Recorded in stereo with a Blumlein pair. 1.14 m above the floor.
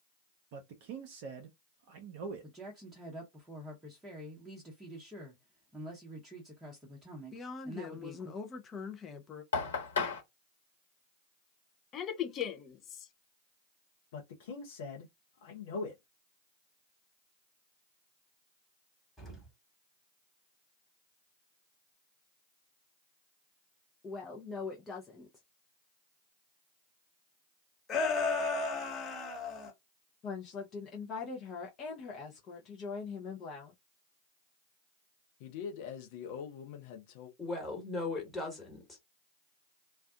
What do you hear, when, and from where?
0.5 s a man speaking: 50° right, 0.6 m
2.4 s a woman speaking: 10° right, 0.9 m
7.3 s a woman speaking: 20° left, 0.6 m
9.5 s knocking: 65° left, 1.2 m
11.9 s a woman speaking: 30° left, 0.6 m
14.1 s a man speaking: 55° left, 0.7 m
19.2 s an explosion: straight ahead, 1.5 m
24.0 s a woman speaking: 15° left, 0.6 m
27.9 s a shout: 25° left, 1.3 m
30.2 s a woman speaking: 30° left, 0.7 m
35.4 s a man speaking: 50° left, 0.8 m
37.4 s a woman speaking: 10° left, 1.3 m